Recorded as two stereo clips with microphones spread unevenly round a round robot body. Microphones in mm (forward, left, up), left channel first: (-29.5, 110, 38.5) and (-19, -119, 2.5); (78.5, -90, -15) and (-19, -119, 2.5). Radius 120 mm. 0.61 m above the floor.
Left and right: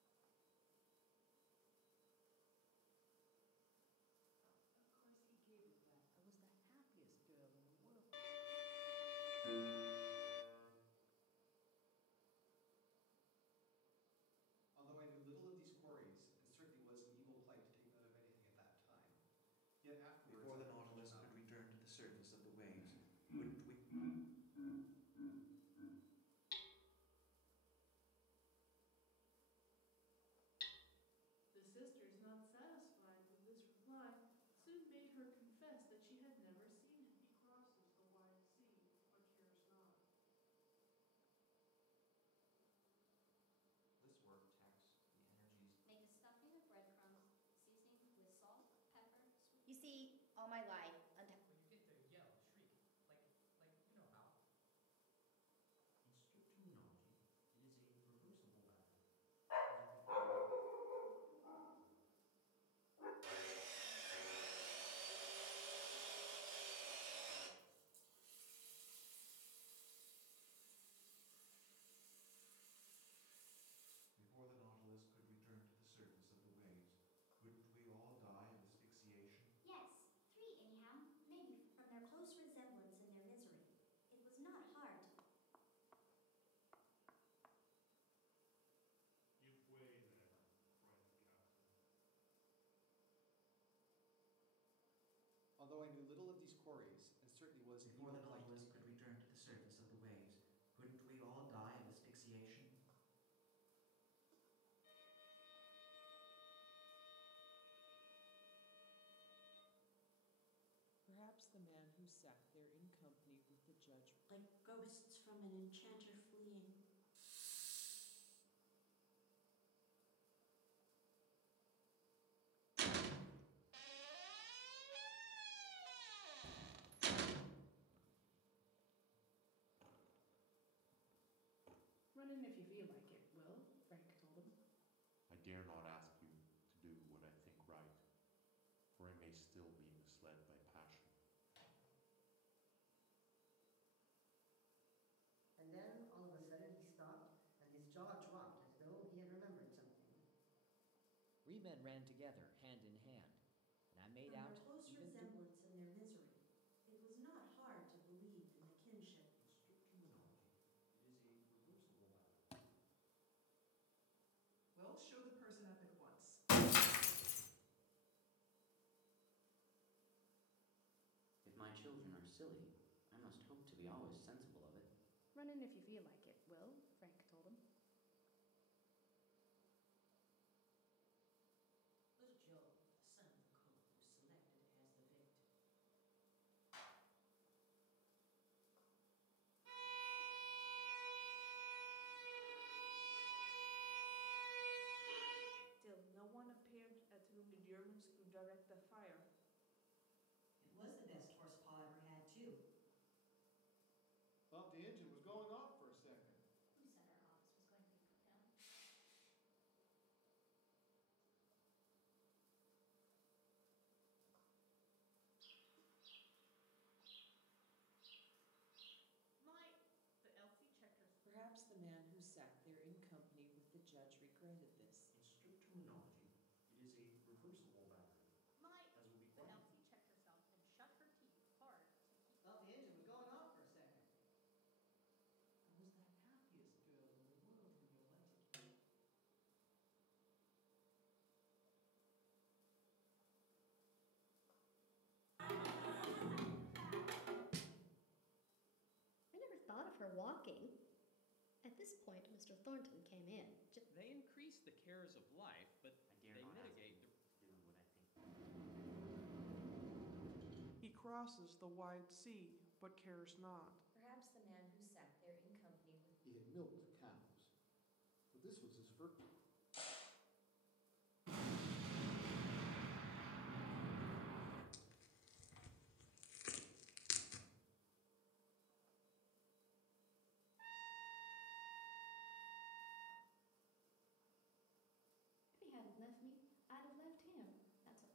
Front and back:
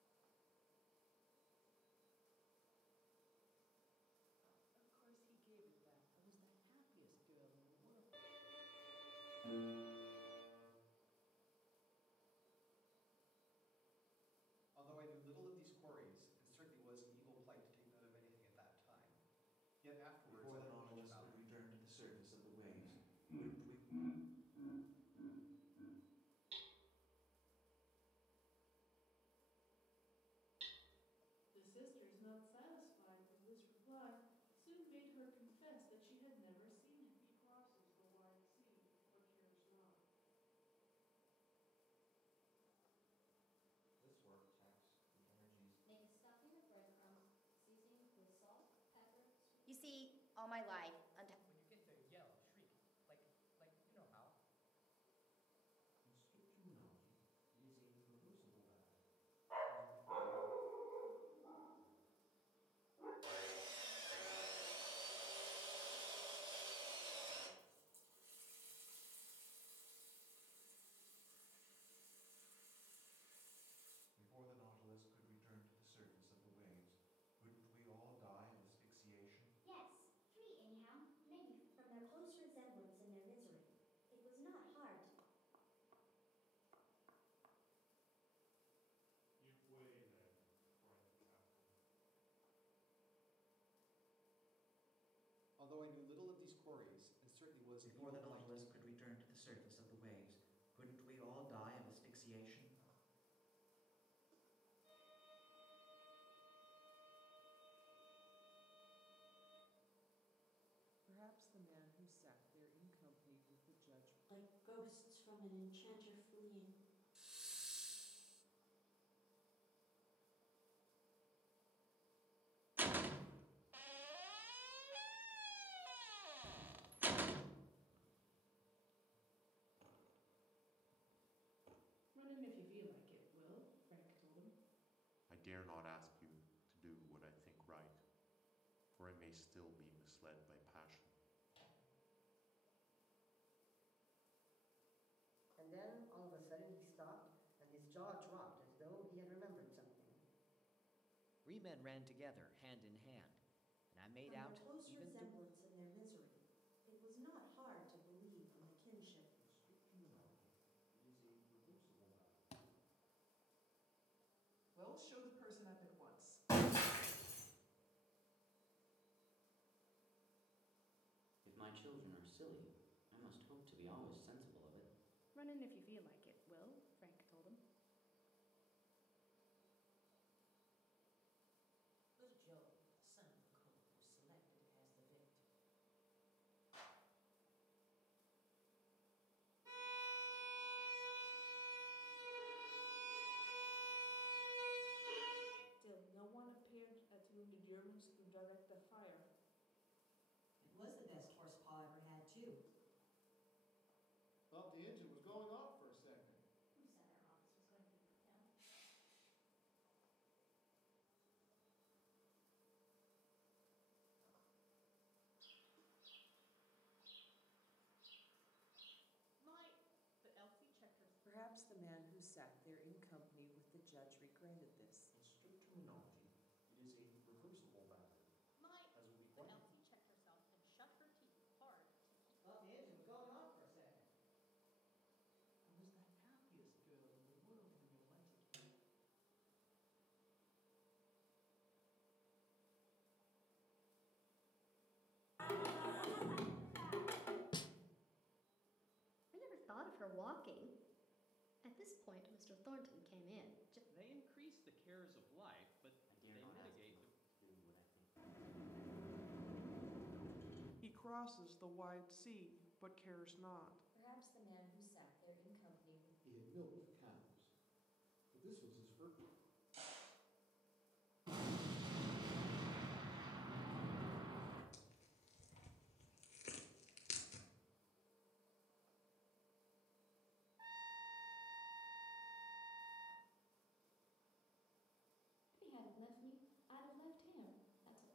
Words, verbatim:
Of course, he gave it back. I was the happiest girl in the world. Although I knew little of these quarries, and certainly was an evil plight to take note of anything at that time, yet afterwards... Before the knowledge had returned to the surface of the waves, wouldn't we... The sisters, not satisfied with this reply, soon made her confess that she had never seen him. He crosses the wide sea, but cares not. This work taxed the energies. Make a stuffing of breadcrumbs, seasoning with salt, pepper, sweet. You see, all my life, until when you get there, yell, shriek, like, like you know how. In strict terminology, it is a reversible weapon. Before the Nautilus could return to the surface of the waves, wouldn't we all die of asphyxiation? Yes, three anyhow, maybe from their close resemblance in their misery. It was not hard to... Give way then, cried the captain. Although I knew little of these quarries, and certainly was... Before the Nautilus could return to the surface of the waves, couldn't we all die of asphyxiation? Perhaps the man who sat there in company with the judge, like ghosts from an enchanter fleeing. Run him if you feel like it, Will, Frank told him. I dare not ask you to do what I think right, for I may still be misled by passion. And then, all of a sudden, he stopped, and his jaw dropped as though he had remembered something. Three men ran together, hand in hand, and I made out even... close resemblance in their misery. It was not hard to believe in the kinship. It is a reversible weapon. Well, show the person up at once. If my children are silly, I must hope to be always sensible of it. Run in if you feel like it, Will, Frank told him. Little Joe, the son of the cook, was selected as the victim. Still, no one appeared at whom the Germans could direct the fire. It was the best horse Paul ever had, too. Thought the engine was going off for a second. Who said our office was going to be put down? My, the Elsie checkers. Perhaps the man who sat there in company with the judge regretted this. In strict terminology, it is a reversible weapon. My, as will be the Elsie checked herself and shut her teeth hard. Thought the engine was going off for a second. I was the happiest girl in the world when your license was. I never thought of her walking. At this point, Mister Thornton came in. They increase the cares of life, but they mitigate the... do what I think. He crosses the wide sea, but cares not. Perhaps the man who sat there in company with... He had milked the cows, but this was his first... If he hadn't left me, I'd have left him. That's all.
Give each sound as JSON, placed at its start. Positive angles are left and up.
{"t": 4.7, "sound": "a woman speaking", "azimuth_deg": -70, "distance_m": 3.5}
{"t": 6.1, "sound": "a man speaking", "azimuth_deg": -145, "distance_m": 1.3}
{"t": 8.1, "sound": "a violin", "azimuth_deg": 100, "distance_m": 0.6}
{"t": 9.4, "sound": "a piano", "azimuth_deg": 60, "distance_m": 3.0}
{"t": 14.8, "sound": "a man speaking", "azimuth_deg": -85, "distance_m": 4.0}
{"t": 20.3, "sound": "a man speaking", "azimuth_deg": 135, "distance_m": 1.8}
{"t": 22.7, "sound": "laughter", "azimuth_deg": 100, "distance_m": 4.0}
{"t": 26.5, "sound": "hammering", "azimuth_deg": 145, "distance_m": 1.3}
{"t": 31.5, "sound": "a woman speaking", "azimuth_deg": 40, "distance_m": 1.9}
{"t": 37.2, "sound": "a woman speaking", "azimuth_deg": 70, "distance_m": 4.5}
{"t": 44.0, "sound": "a man speaking", "azimuth_deg": 90, "distance_m": 2.5}
{"t": 45.9, "sound": "a woman speaking", "azimuth_deg": 65, "distance_m": 1.6}
{"t": 49.7, "sound": "a woman speaking", "azimuth_deg": -60, "distance_m": 1.1}
{"t": 51.5, "sound": "a man speaking", "azimuth_deg": -55, "distance_m": 2.5}
{"t": 56.0, "sound": "a man speaking", "azimuth_deg": 120, "distance_m": 4.0}
{"t": 59.5, "sound": "a dog barking", "azimuth_deg": 105, "distance_m": 1.0}
{"t": 63.2, "sound": "sawing", "azimuth_deg": -120, "distance_m": 3.0}
{"t": 67.6, "sound": "a running tap", "azimuth_deg": -95, "distance_m": 4.0}
{"t": 74.2, "sound": "a man speaking", "azimuth_deg": -90, "distance_m": 3.0}
{"t": 79.6, "sound": "a woman speaking", "azimuth_deg": 105, "distance_m": 3.0}
{"t": 81.8, "sound": "a woman speaking", "azimuth_deg": 110, "distance_m": 2.5}
{"t": 85.2, "sound": "knocking", "azimuth_deg": -175, "distance_m": 0.9}
{"t": 89.4, "sound": "a man speaking", "azimuth_deg": 90, "distance_m": 4.0}
{"t": 95.6, "sound": "a man speaking", "azimuth_deg": -140, "distance_m": 1.4}
{"t": 97.8, "sound": "a man speaking", "azimuth_deg": -65, "distance_m": 3.5}
{"t": 104.8, "sound": "a violin", "azimuth_deg": 105, "distance_m": 5.0}
{"t": 111.1, "sound": "a woman speaking", "azimuth_deg": 145, "distance_m": 0.6}
{"t": 114.3, "sound": "a woman speaking", "azimuth_deg": 60, "distance_m": 1.7}
{"t": 117.2, "sound": "a hiss", "azimuth_deg": -80, "distance_m": 0.9}
{"t": 122.8, "sound": "a door slam", "azimuth_deg": -85, "distance_m": 0.9}
{"t": 126.4, "sound": "a thud", "azimuth_deg": -150, "distance_m": 1.1}
{"t": 132.2, "sound": "a woman speaking", "azimuth_deg": 170, "distance_m": 1.3}
{"t": 135.3, "sound": "a man speaking", "azimuth_deg": -65, "distance_m": 1.0}
{"t": 141.5, "sound": "a microwave", "azimuth_deg": 45, "distance_m": 1.8}
{"t": 145.6, "sound": "a man speaking", "azimuth_deg": -90, "distance_m": 3.0}
{"t": 151.4, "sound": "a man speaking", "azimuth_deg": -60, "distance_m": 0.6}
{"t": 154.3, "sound": "a woman speaking", "azimuth_deg": -115, "distance_m": 3.0}
{"t": 159.4, "sound": "a man speaking", "azimuth_deg": 95, "distance_m": 4.5}
{"t": 162.5, "sound": "a thud", "azimuth_deg": 35, "distance_m": 0.7}
{"t": 164.8, "sound": "a woman speaking", "azimuth_deg": -110, "distance_m": 4.0}
{"t": 166.5, "sound": "breaking glass", "azimuth_deg": 95, "distance_m": 0.9}
{"t": 171.4, "sound": "a man speaking", "azimuth_deg": -150, "distance_m": 1.8}
{"t": 175.3, "sound": "a woman speaking", "azimuth_deg": 10, "distance_m": 0.6}
{"t": 182.2, "sound": "a woman speaking", "azimuth_deg": -105, "distance_m": 4.0}
{"t": 186.7, "sound": "a clap", "azimuth_deg": 85, "distance_m": 3.5}
{"t": 189.7, "sound": "a violin", "azimuth_deg": -105, "distance_m": 5.0}
{"t": 195.8, "sound": "a woman speaking", "azimuth_deg": -5, "distance_m": 1.3}
{"t": 200.6, "sound": "a man speaking", "azimuth_deg": -140, "distance_m": 3.0}
{"t": 204.5, "sound": "a man speaking", "azimuth_deg": 25, "distance_m": 1.4}
{"t": 206.8, "sound": "a woman speaking", "azimuth_deg": 100, "distance_m": 5.0}
{"t": 208.6, "sound": "crushing", "azimuth_deg": 90, "distance_m": 4.5}
{"t": 215.4, "sound": "a bird", "azimuth_deg": -100, "distance_m": 5.0}
{"t": 219.4, "sound": "a woman speaking", "azimuth_deg": -110, "distance_m": 1.3}
{"t": 221.2, "sound": "a woman speaking", "azimuth_deg": -35, "distance_m": 1.2}
{"t": 225.1, "sound": "a man speaking", "azimuth_deg": -110, "distance_m": 3.0}
{"t": 228.6, "sound": "a woman speaking", "azimuth_deg": -15, "distance_m": 1.4}
{"t": 232.4, "sound": "a man speaking", "azimuth_deg": 120, "distance_m": 3.0}
{"t": 235.6, "sound": "a man speaking", "azimuth_deg": -80, "distance_m": 4.5}
{"t": 238.5, "sound": "a snare drum", "azimuth_deg": -170, "distance_m": 0.9}
{"t": 245.4, "sound": "singing", "azimuth_deg": -45, "distance_m": 1.5}
{"t": 247.5, "sound": "a snare drum", "azimuth_deg": -35, "distance_m": 0.6}
{"t": 249.3, "sound": "a woman speaking", "azimuth_deg": 80, "distance_m": 0.7}
{"t": 253.9, "sound": "a man speaking", "azimuth_deg": 100, "distance_m": 0.6}
{"t": 256.1, "sound": "a man speaking", "azimuth_deg": 0, "distance_m": 1.4}
{"t": 258.2, "sound": "a sliding door", "azimuth_deg": -30, "distance_m": 1.1}
{"t": 260.8, "sound": "a woman speaking", "azimuth_deg": -25, "distance_m": 0.6}
{"t": 263.9, "sound": "a woman speaking", "azimuth_deg": -5, "distance_m": 1.9}
{"t": 266.2, "sound": "a man speaking", "azimuth_deg": 165, "distance_m": 1.6}
{"t": 269.2, "sound": "a crack", "azimuth_deg": 160, "distance_m": 0.9}
{"t": 271.3, "sound": "an explosion", "azimuth_deg": -120, "distance_m": 1.9}
{"t": 274.7, "sound": "tearing paper", "azimuth_deg": 45, "distance_m": 0.6}
{"t": 280.6, "sound": "a trumpet", "azimuth_deg": -110, "distance_m": 0.6}
{"t": 285.5, "sound": "a woman speaking", "azimuth_deg": 30, "distance_m": 1.3}